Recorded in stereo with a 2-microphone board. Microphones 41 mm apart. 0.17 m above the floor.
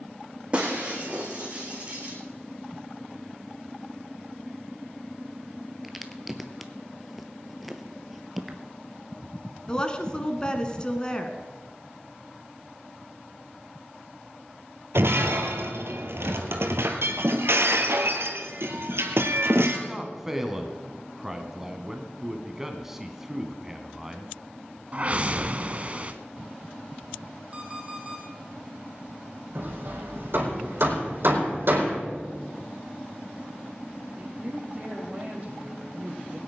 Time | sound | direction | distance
0.5 | breaking glass | 30° right (ahead or behind) | 3.5 m
5.8 | a crack | 5° right (ahead or behind) | 0.9 m
9.7 | a woman speaking | 20° left (ahead or behind) | 1.5 m
14.9 | breaking glass | 75° right (ahead or behind) | 1.6 m
19.9 | a man speaking | 10° right (ahead or behind) | 1.4 m
24.9 | a whoosh | 35° right (ahead or behind) | 0.9 m
27.5 | an alarm clock | 25° right (ahead or behind) | 3.5 m
29.6 | hammering | 60° right (ahead or behind) | 4.5 m
34.1 | a woman speaking | 35° right (ahead or behind) | 4 m